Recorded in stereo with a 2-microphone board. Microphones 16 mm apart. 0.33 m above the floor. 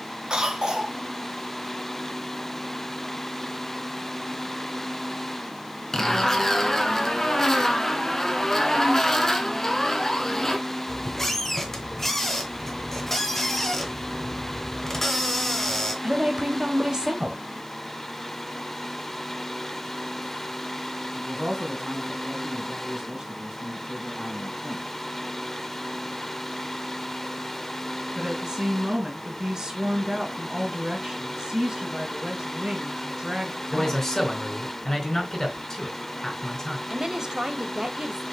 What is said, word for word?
How did I bring down myself? There's also the time of collecting the various vegetables from the table out in the point. But at the same moment, the bees swarmed out from all directions, seized her by the legs and wings, and dragged her. Boys are so unruly, and I do not get up to it half my time. And then he's trying to get you to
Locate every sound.
0.3 s a cough: 50° right (ahead or behind), 2.5 m
5.9 s a zipper: 35° left (ahead or behind), 1.8 m
10.9 s a squeak: 25° left (ahead or behind), 2 m
16.0 s a woman speaking: 40° right (ahead or behind), 1.3 m
21.1 s a man speaking: 35° right (ahead or behind), 3 m
28.1 s a woman speaking: 45° right (ahead or behind), 3.5 m
33.7 s a man speaking: 25° left (ahead or behind), 4 m
36.9 s a woman speaking: 45° right (ahead or behind), 1.3 m